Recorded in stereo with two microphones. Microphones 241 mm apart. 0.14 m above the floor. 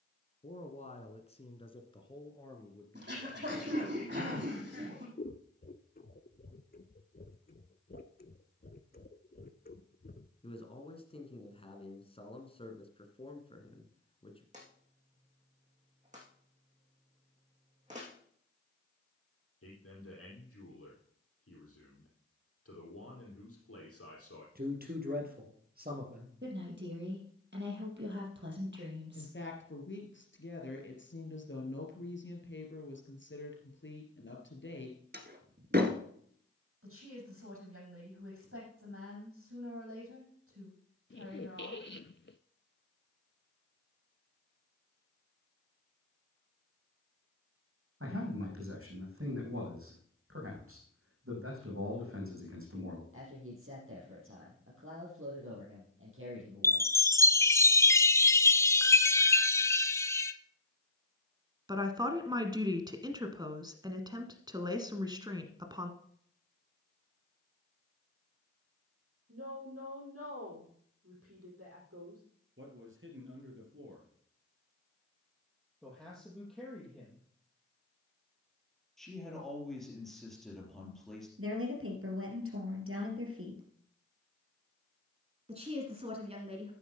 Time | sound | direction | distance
0.4 | a man speaking | 30° left (ahead or behind) | 1.4 m
3.0 | throat clearing | 45° right (ahead or behind) | 6 m
5.2 | scissors | 40° left (ahead or behind) | 0.7 m
10.4 | a man speaking | 25° left (ahead or behind) | 1.8 m
14.5 | a drawer | 30° right (ahead or behind) | 4 m
19.6 | a man speaking | 70° left (ahead or behind) | 4 m
24.6 | a man speaking | 40° right (ahead or behind) | 3 m
26.4 | a woman speaking | 50° right (ahead or behind) | 4 m
29.1 | a woman speaking | 50° left (ahead or behind) | 3 m
35.1 | a door slam | 45° right (ahead or behind) | 1.3 m
36.8 | a woman speaking | 65° right (ahead or behind) | 6.5 m
41.1 | a squeak | 50° left (ahead or behind) | 0.5 m
48.0 | a man speaking | 60° right (ahead or behind) | 6 m
53.1 | a man speaking | 60° right (ahead or behind) | 4 m
56.6 | a chime | 10° left (ahead or behind) | 0.5 m
61.7 | a woman speaking | 15° right (ahead or behind) | 1.2 m
69.3 | a woman speaking | 75° right (ahead or behind) | 5.5 m
72.6 | a man speaking | 55° right (ahead or behind) | 3 m
75.8 | a man speaking | 5° right (ahead or behind) | 3 m
79.0 | a man speaking | centre (ahead or behind) | 3.5 m
81.4 | a woman speaking | 65° right (ahead or behind) | 3 m
85.5 | a woman speaking | 25° right (ahead or behind) | 1.4 m